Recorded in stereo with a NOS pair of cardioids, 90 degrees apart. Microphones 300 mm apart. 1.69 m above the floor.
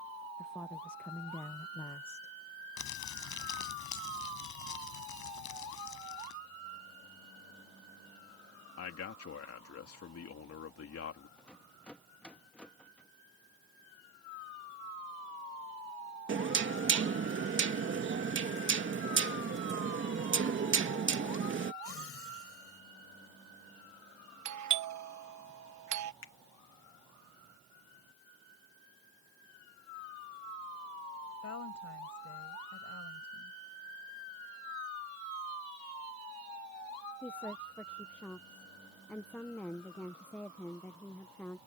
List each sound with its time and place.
0.4 s a woman speaking: straight ahead; by 2.3 s 25° left
2.8 s crumpling: 65° left
8.8 s a man speaking: 50° left
11.4 s a rattle: 5° left
16.3 s knocking: 40° right
21.8 s laughter: 45° left
24.4 s a doorbell: 65° right
26.2 s a finger snap: 40° left
31.4 s a woman speaking: 50° left
37.2 s a woman speaking: 5° left